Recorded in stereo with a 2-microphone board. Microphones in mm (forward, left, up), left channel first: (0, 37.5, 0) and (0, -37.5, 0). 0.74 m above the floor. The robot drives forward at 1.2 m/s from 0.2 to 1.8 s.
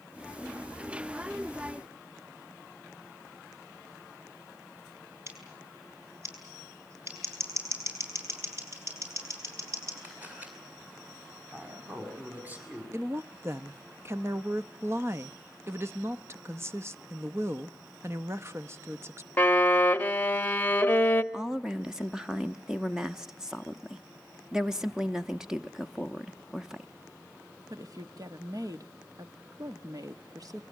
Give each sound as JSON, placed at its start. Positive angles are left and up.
{"t": 5.3, "sound": "scissors", "side_deg": -40, "distance_m": 8.0}
{"t": 10.0, "sound": "a camera shutter", "side_deg": -20, "distance_m": 8.0}
{"t": 11.5, "sound": "a man speaking", "side_deg": -20, "distance_m": 6.5}
{"t": 12.9, "sound": "a woman speaking", "side_deg": -35, "distance_m": 0.7}
{"t": 19.4, "sound": "a violin", "side_deg": 20, "distance_m": 1.1}
{"t": 21.3, "sound": "a woman speaking", "side_deg": -10, "distance_m": 0.8}
{"t": 27.7, "sound": "a woman speaking", "side_deg": -55, "distance_m": 1.3}